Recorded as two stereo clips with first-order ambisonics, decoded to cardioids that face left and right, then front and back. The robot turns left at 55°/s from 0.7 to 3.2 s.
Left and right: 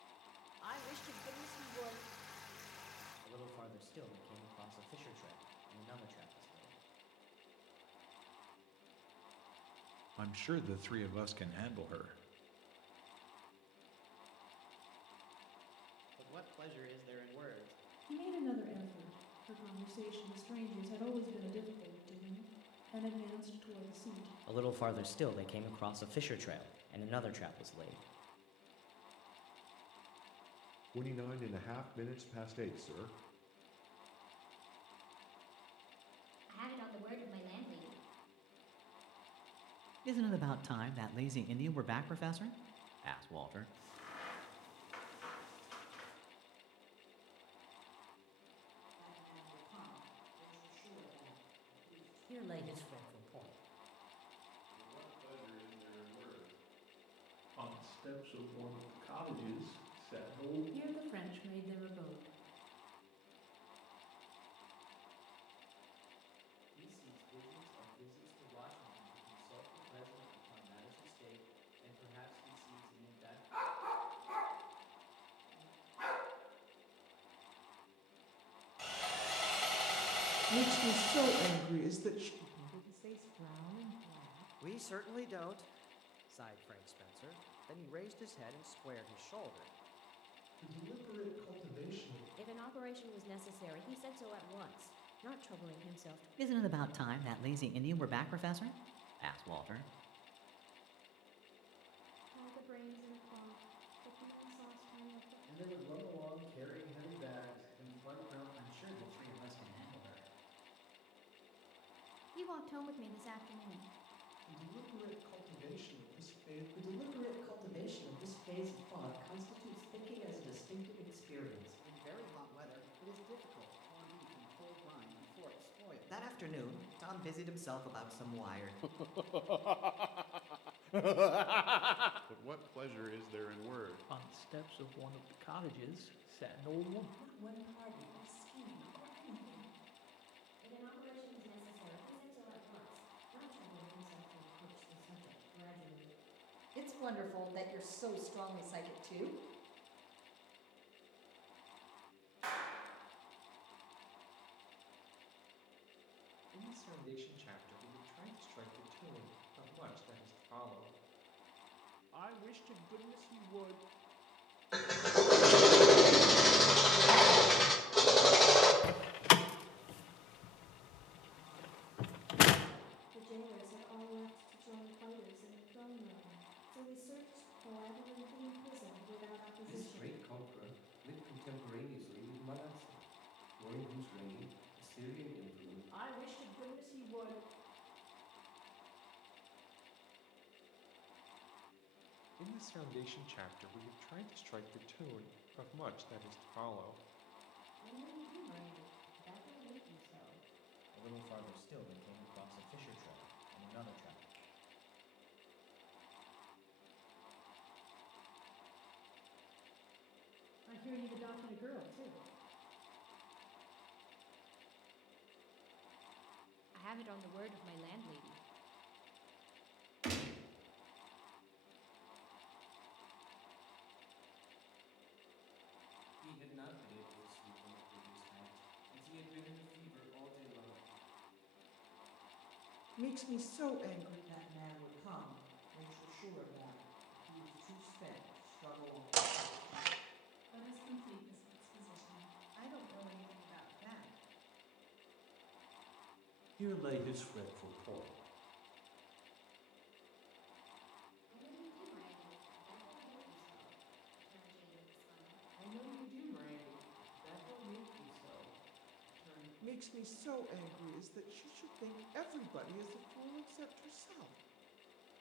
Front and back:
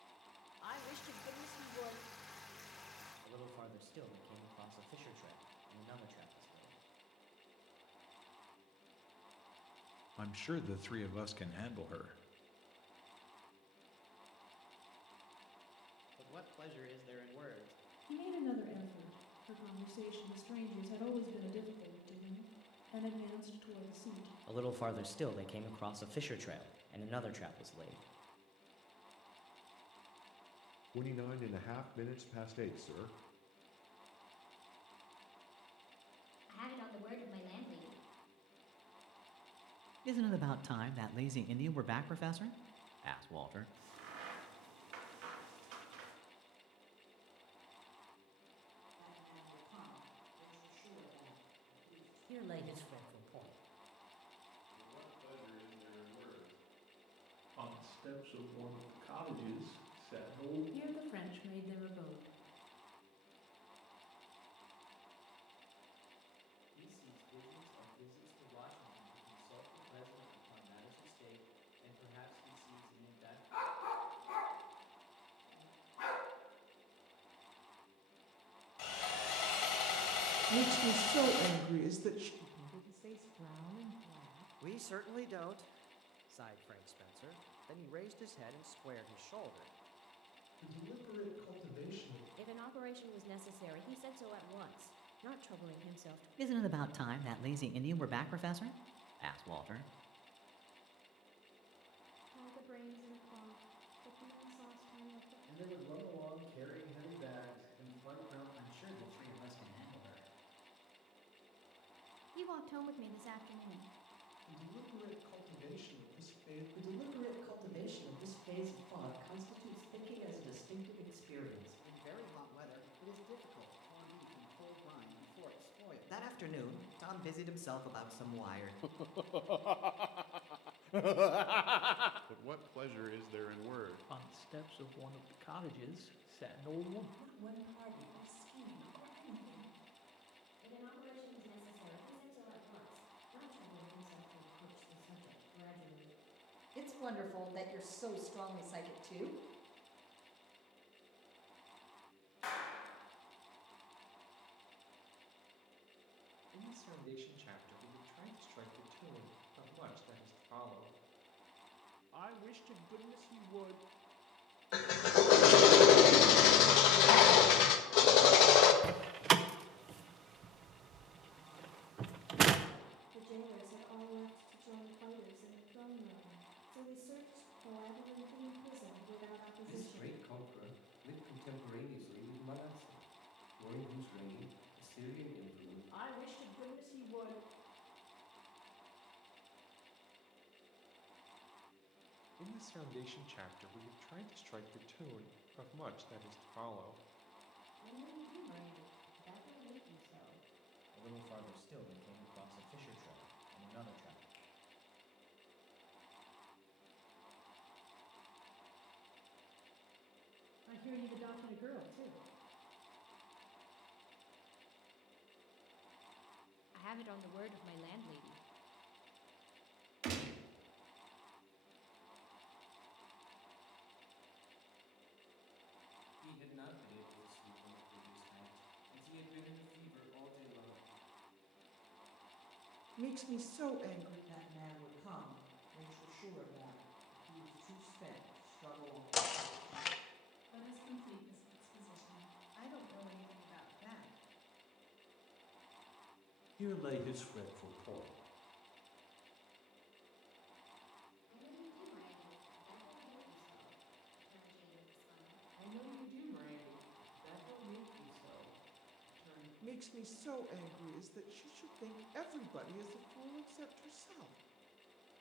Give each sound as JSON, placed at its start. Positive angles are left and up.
{"t": 0.6, "sound": "a woman speaking", "azimuth_deg": 35, "distance_m": 1.0}
{"t": 3.2, "sound": "a man speaking", "azimuth_deg": 170, "distance_m": 1.4}
{"t": 10.2, "sound": "a man speaking", "azimuth_deg": -75, "distance_m": 0.6}
{"t": 16.2, "sound": "a man speaking", "azimuth_deg": -70, "distance_m": 1.1}
{"t": 18.1, "sound": "a woman speaking", "azimuth_deg": 10, "distance_m": 2.5}
{"t": 24.5, "sound": "a man speaking", "azimuth_deg": 90, "distance_m": 0.8}
{"t": 30.9, "sound": "a man speaking", "azimuth_deg": 5, "distance_m": 0.6}
{"t": 36.5, "sound": "a woman speaking", "azimuth_deg": -55, "distance_m": 2.5}
{"t": 40.0, "sound": "a man speaking", "azimuth_deg": -140, "distance_m": 0.5}
{"t": 43.8, "sound": "a crack", "azimuth_deg": 170, "distance_m": 2.5}
{"t": 49.0, "sound": "a woman speaking", "azimuth_deg": -140, "distance_m": 3.5}
{"t": 52.3, "sound": "a man speaking", "azimuth_deg": -165, "distance_m": 1.5}
{"t": 54.8, "sound": "a man speaking", "azimuth_deg": -40, "distance_m": 6.5}
{"t": 57.6, "sound": "a man speaking", "azimuth_deg": -145, "distance_m": 2.5}
{"t": 60.7, "sound": "a woman speaking", "azimuth_deg": -40, "distance_m": 1.9}
{"t": 66.8, "sound": "a man speaking", "azimuth_deg": -5, "distance_m": 3.0}
{"t": 73.5, "sound": "a dog barking", "azimuth_deg": -5, "distance_m": 4.0}
{"t": 78.8, "sound": "sawing", "azimuth_deg": -5, "distance_m": 2.5}
{"t": 80.5, "sound": "a woman speaking", "azimuth_deg": -155, "distance_m": 1.0}
{"t": 82.4, "sound": "a woman speaking", "azimuth_deg": -115, "distance_m": 0.7}
{"t": 84.6, "sound": "a man speaking", "azimuth_deg": 160, "distance_m": 0.5}
{"t": 90.6, "sound": "a man speaking", "azimuth_deg": 15, "distance_m": 6.0}
{"t": 92.4, "sound": "a woman speaking", "azimuth_deg": 165, "distance_m": 0.9}
{"t": 96.4, "sound": "a man speaking", "azimuth_deg": -125, "distance_m": 0.6}
{"t": 102.3, "sound": "a woman speaking", "azimuth_deg": -105, "distance_m": 1.0}
{"t": 105.5, "sound": "a man speaking", "azimuth_deg": -145, "distance_m": 4.0}
{"t": 108.5, "sound": "a man speaking", "azimuth_deg": -45, "distance_m": 3.0}
{"t": 112.3, "sound": "a woman speaking", "azimuth_deg": 180, "distance_m": 0.9}
{"t": 114.5, "sound": "a man speaking", "azimuth_deg": 35, "distance_m": 2.5}
{"t": 116.8, "sound": "a man speaking", "azimuth_deg": -175, "distance_m": 3.0}
{"t": 121.8, "sound": "a man speaking", "azimuth_deg": -20, "distance_m": 1.8}
{"t": 126.1, "sound": "a man speaking", "azimuth_deg": 0, "distance_m": 1.2}
{"t": 128.8, "sound": "laughter", "azimuth_deg": 40, "distance_m": 0.5}
{"t": 132.3, "sound": "a man speaking", "azimuth_deg": -160, "distance_m": 0.8}
{"t": 134.1, "sound": "a man speaking", "azimuth_deg": 65, "distance_m": 0.8}
{"t": 137.2, "sound": "a woman speaking", "azimuth_deg": 160, "distance_m": 3.0}
{"t": 140.6, "sound": "a woman speaking", "azimuth_deg": -45, "distance_m": 5.5}
{"t": 146.8, "sound": "a woman speaking", "azimuth_deg": -105, "distance_m": 1.9}
{"t": 152.4, "sound": "a clap", "azimuth_deg": -50, "distance_m": 2.5}
{"t": 156.5, "sound": "a man speaking", "azimuth_deg": -155, "distance_m": 1.8}
{"t": 162.1, "sound": "a woman speaking", "azimuth_deg": -135, "distance_m": 0.6}
{"t": 164.7, "sound": "a drill", "azimuth_deg": -5, "distance_m": 1.3}
{"t": 168.8, "sound": "a door slam", "azimuth_deg": 120, "distance_m": 0.6}
{"t": 173.1, "sound": "a woman speaking", "azimuth_deg": -175, "distance_m": 1.8}
{"t": 179.7, "sound": "a man speaking", "azimuth_deg": 5, "distance_m": 3.0}
{"t": 185.9, "sound": "a woman speaking", "azimuth_deg": -20, "distance_m": 1.5}
{"t": 192.4, "sound": "a man speaking", "azimuth_deg": 90, "distance_m": 0.9}
{"t": 197.8, "sound": "a woman speaking", "azimuth_deg": -115, "distance_m": 4.5}
{"t": 200.9, "sound": "a man speaking", "azimuth_deg": 100, "distance_m": 1.5}
{"t": 204.3, "sound": "a finger snap", "azimuth_deg": 5, "distance_m": 2.0}
{"t": 210.7, "sound": "a woman speaking", "azimuth_deg": -165, "distance_m": 1.3}
{"t": 216.7, "sound": "a woman speaking", "azimuth_deg": -30, "distance_m": 0.6}
{"t": 220.0, "sound": "a gunshot", "azimuth_deg": -140, "distance_m": 1.9}
{"t": 226.2, "sound": "a man speaking", "azimuth_deg": 30, "distance_m": 3.0}
{"t": 233.0, "sound": "a woman speaking", "azimuth_deg": 135, "distance_m": 1.4}
{"t": 234.3, "sound": "a woman speaking", "azimuth_deg": -105, "distance_m": 2.0}
{"t": 239.1, "sound": "knocking", "azimuth_deg": -65, "distance_m": 0.8}
{"t": 240.5, "sound": "a woman speaking", "azimuth_deg": -40, "distance_m": 5.0}
{"t": 242.6, "sound": "a woman speaking", "azimuth_deg": -55, "distance_m": 2.0}
{"t": 246.6, "sound": "a man speaking", "azimuth_deg": -55, "distance_m": 1.6}
{"t": 251.3, "sound": "a woman speaking", "azimuth_deg": -30, "distance_m": 6.0}
{"t": 255.6, "sound": "a woman speaking", "azimuth_deg": 160, "distance_m": 3.0}
{"t": 259.6, "sound": "a woman speaking", "azimuth_deg": -105, "distance_m": 1.0}